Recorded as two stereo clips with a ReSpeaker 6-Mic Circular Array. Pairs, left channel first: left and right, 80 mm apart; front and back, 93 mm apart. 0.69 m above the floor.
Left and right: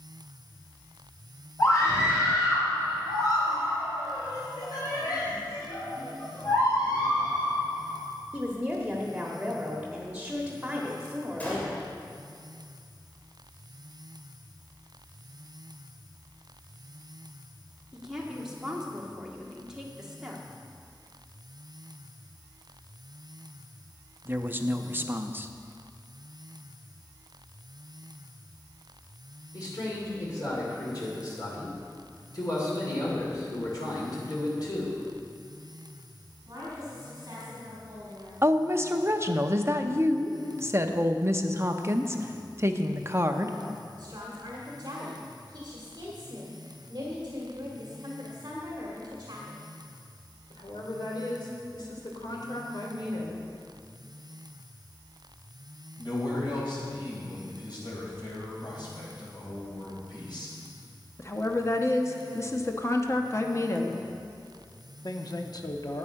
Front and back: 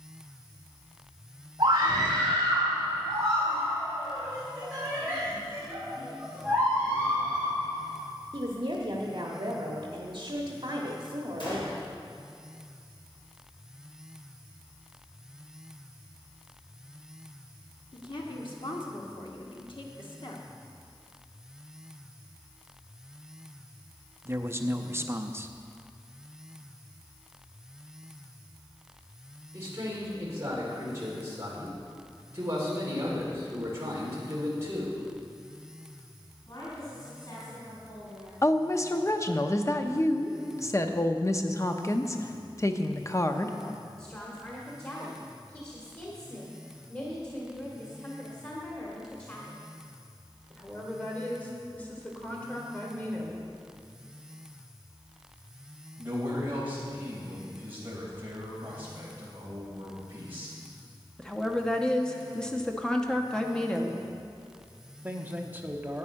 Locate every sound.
1.6 s a scream: 135° left, 3.5 m; by 7.5 s 75° left, 5.5 m
8.3 s a woman speaking: 165° right, 1.1 m
11.4 s a gunshot: 20° left, 3.5 m
17.9 s a woman speaking: 5° right, 1.3 m
24.2 s a man speaking: 135° right, 0.6 m
29.5 s a man speaking: 120° left, 2.5 m
36.5 s a woman speaking: 40° right, 4.5 m
38.4 s a woman speaking: 45° right, 0.7 m
44.0 s a woman speaking: 55° right, 1.9 m
50.5 s a woman speaking: 75° left, 2.5 m
56.0 s a man speaking: 110° left, 3 m
61.2 s a woman speaking: 75° left, 0.9 m
65.0 s a man speaking: 115° left, 1.0 m